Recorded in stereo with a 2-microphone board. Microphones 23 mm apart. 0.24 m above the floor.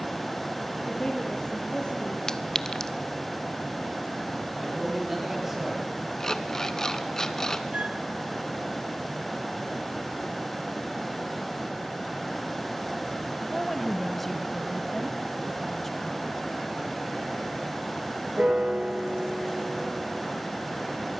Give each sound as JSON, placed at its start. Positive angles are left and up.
{"t": 0.9, "sound": "a woman speaking", "side_deg": 35, "distance_m": 5.0}
{"t": 2.3, "sound": "a clink", "side_deg": 30, "distance_m": 0.8}
{"t": 4.6, "sound": "a man speaking", "side_deg": -15, "distance_m": 5.5}
{"t": 6.2, "sound": "an alarm clock", "side_deg": 25, "distance_m": 1.3}
{"t": 7.7, "sound": "a flute", "side_deg": -65, "distance_m": 0.9}
{"t": 13.5, "sound": "a woman speaking", "side_deg": 15, "distance_m": 1.1}
{"t": 18.4, "sound": "a piano", "side_deg": -60, "distance_m": 6.0}